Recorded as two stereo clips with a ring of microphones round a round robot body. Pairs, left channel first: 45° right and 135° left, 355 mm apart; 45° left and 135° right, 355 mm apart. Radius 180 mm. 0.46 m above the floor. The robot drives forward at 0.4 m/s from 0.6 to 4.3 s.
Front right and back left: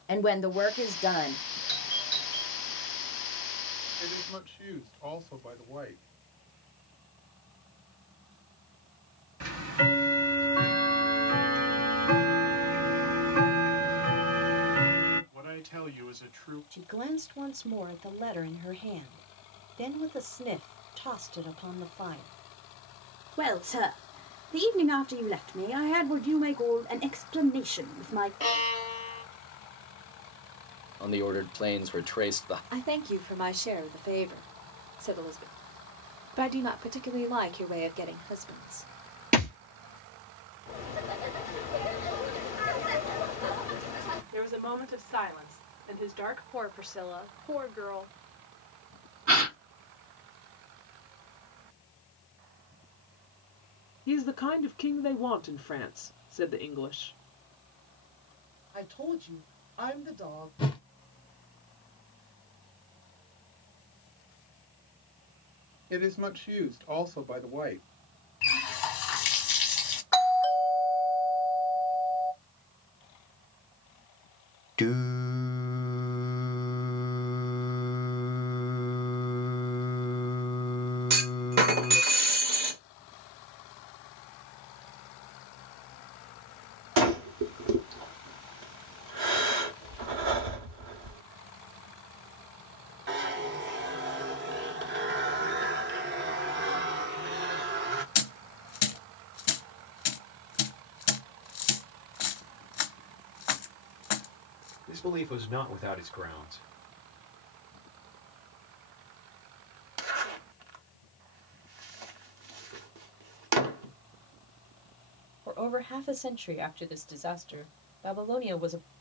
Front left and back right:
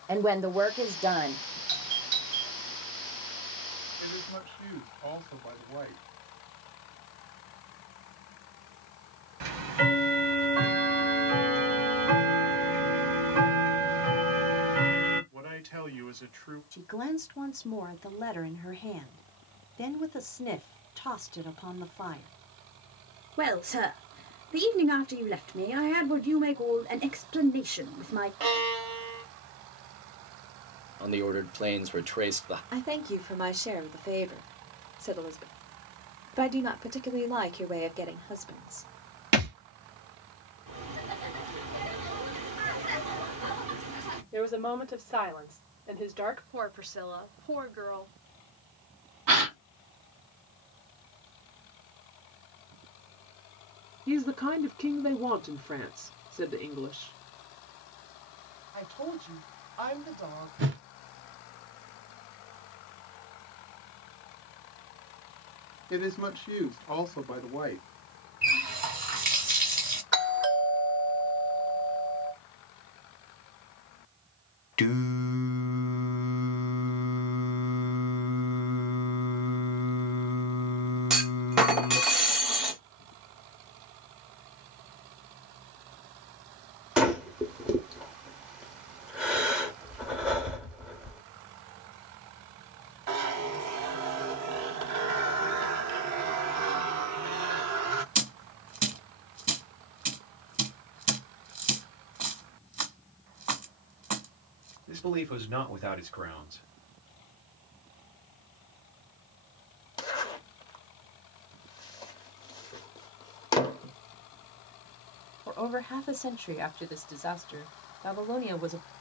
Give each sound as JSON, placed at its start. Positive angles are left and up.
{"t": 0.1, "sound": "a woman speaking", "azimuth_deg": -60, "distance_m": 1.0}
{"t": 1.7, "sound": "a doorbell", "azimuth_deg": -140, "distance_m": 3.0}
{"t": 4.0, "sound": "a woman speaking", "azimuth_deg": -135, "distance_m": 1.8}
{"t": 9.4, "sound": "ticking", "azimuth_deg": -175, "distance_m": 1.0}
{"t": 15.3, "sound": "a man speaking", "azimuth_deg": 175, "distance_m": 1.7}
{"t": 16.7, "sound": "a woman speaking", "azimuth_deg": 110, "distance_m": 1.0}
{"t": 23.4, "sound": "a woman speaking", "azimuth_deg": -170, "distance_m": 0.9}
{"t": 28.4, "sound": "a violin", "azimuth_deg": -160, "distance_m": 2.0}
{"t": 31.0, "sound": "a man speaking", "azimuth_deg": -100, "distance_m": 0.7}
{"t": 32.7, "sound": "a woman speaking", "azimuth_deg": 145, "distance_m": 1.2}
{"t": 39.3, "sound": "a thud", "azimuth_deg": -155, "distance_m": 1.9}
{"t": 40.7, "sound": "laughter", "azimuth_deg": -145, "distance_m": 1.8}
{"t": 44.3, "sound": "a woman speaking", "azimuth_deg": 165, "distance_m": 1.9}
{"t": 46.5, "sound": "a woman speaking", "azimuth_deg": -140, "distance_m": 1.0}
{"t": 49.3, "sound": "a gasp", "azimuth_deg": -170, "distance_m": 1.9}
{"t": 54.1, "sound": "a woman speaking", "azimuth_deg": -55, "distance_m": 1.0}
{"t": 58.7, "sound": "a woman speaking", "azimuth_deg": -160, "distance_m": 1.7}
{"t": 60.6, "sound": "a whoosh", "azimuth_deg": -110, "distance_m": 0.7}
{"t": 65.9, "sound": "a woman speaking", "azimuth_deg": 110, "distance_m": 1.2}
{"t": 68.4, "sound": "a running tap", "azimuth_deg": -70, "distance_m": 1.0}
{"t": 70.1, "sound": "a doorbell", "azimuth_deg": -120, "distance_m": 1.5}
{"t": 74.8, "sound": "singing", "azimuth_deg": 30, "distance_m": 0.5}
{"t": 81.1, "sound": "a clunk", "azimuth_deg": 135, "distance_m": 1.2}
{"t": 87.0, "sound": "breathing", "azimuth_deg": 135, "distance_m": 1.1}
{"t": 93.1, "sound": "a zipper", "azimuth_deg": -170, "distance_m": 0.7}
{"t": 98.2, "sound": "a dropped coin", "azimuth_deg": -65, "distance_m": 1.2}
{"t": 104.9, "sound": "a man speaking", "azimuth_deg": -150, "distance_m": 2.0}
{"t": 110.0, "sound": "a zipper", "azimuth_deg": 125, "distance_m": 0.9}
{"t": 115.5, "sound": "a woman speaking", "azimuth_deg": 115, "distance_m": 1.1}